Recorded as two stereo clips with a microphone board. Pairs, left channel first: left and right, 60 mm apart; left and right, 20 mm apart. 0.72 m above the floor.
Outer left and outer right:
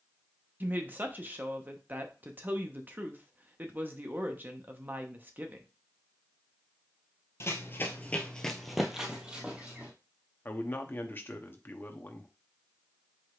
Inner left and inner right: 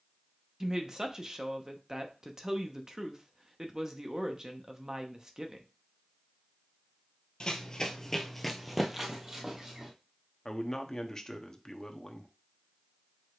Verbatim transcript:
He made such a show of it that, to tell you the truth, it was the origin of my misgiving. I would not be understood as belittling.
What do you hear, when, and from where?
0.6 s a woman speaking: 30° right (ahead or behind), 0.7 m
7.4 s running footsteps: 50° left (ahead or behind), 1.0 m; by 9.9 s 25° right (ahead or behind), 1.6 m
10.4 s a man speaking: 35° left (ahead or behind), 0.8 m